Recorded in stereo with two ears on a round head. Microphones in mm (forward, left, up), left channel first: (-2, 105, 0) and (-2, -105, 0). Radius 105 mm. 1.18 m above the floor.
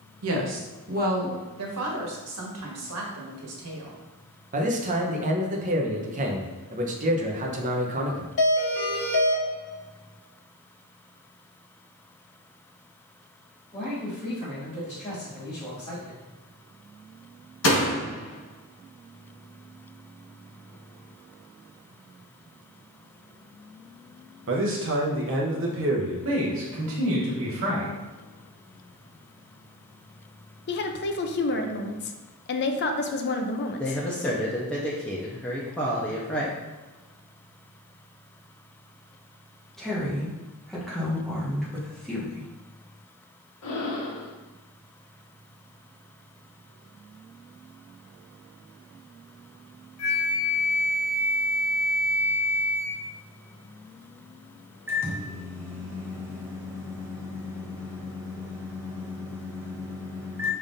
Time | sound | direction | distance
0.2 | a woman speaking | 65° right (ahead or behind) | 0.9 m
1.6 | a woman speaking | 70° right (ahead or behind) | 1.3 m
4.5 | a man speaking | 35° right (ahead or behind) | 0.7 m
8.4 | a doorbell | 50° left (ahead or behind) | 1.1 m
13.7 | a man speaking | 30° left (ahead or behind) | 2 m
17.6 | a door slam | 60° left (ahead or behind) | 1.5 m
24.5 | a man speaking | 55° right (ahead or behind) | 0.7 m
26.2 | a man speaking | 60° right (ahead or behind) | 1.9 m
30.7 | a woman speaking | 45° left (ahead or behind) | 0.5 m
33.8 | a man speaking | 5° left (ahead or behind) | 0.7 m
39.8 | a woman speaking | centre (ahead or behind) | 0.9 m
43.6 | breathing | 75° left (ahead or behind) | 1.3 m
50.0 | a flute | 60° left (ahead or behind) | 1.2 m
54.9 | a microwave | 10° right (ahead or behind) | 0.8 m